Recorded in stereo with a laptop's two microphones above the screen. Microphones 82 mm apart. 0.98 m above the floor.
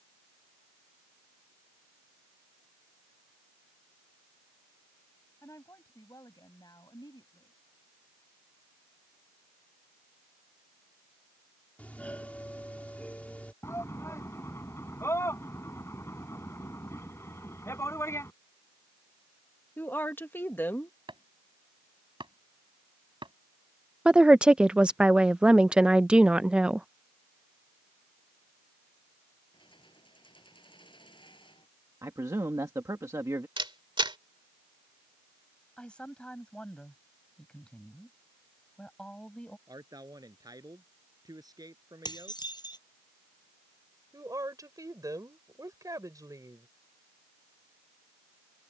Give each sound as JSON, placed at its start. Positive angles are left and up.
{"t": 5.4, "sound": "a woman speaking", "side_deg": 40}
{"t": 11.8, "sound": "a doorbell", "side_deg": 15}
{"t": 13.6, "sound": "a shout", "side_deg": 35}
{"t": 19.8, "sound": "a woman speaking", "side_deg": 25}
{"t": 21.1, "sound": "chopping", "side_deg": -80}
{"t": 24.1, "sound": "a woman speaking", "side_deg": -10}
{"t": 29.5, "sound": "keys jangling", "side_deg": 80}
{"t": 32.0, "sound": "a man speaking", "side_deg": -45}
{"t": 33.6, "sound": "a camera shutter", "side_deg": -85}
{"t": 35.8, "sound": "a man speaking", "side_deg": 10}
{"t": 39.7, "sound": "a man speaking", "side_deg": -50}
{"t": 42.0, "sound": "dishes clattering", "side_deg": 60}
{"t": 44.1, "sound": "a woman speaking", "side_deg": -45}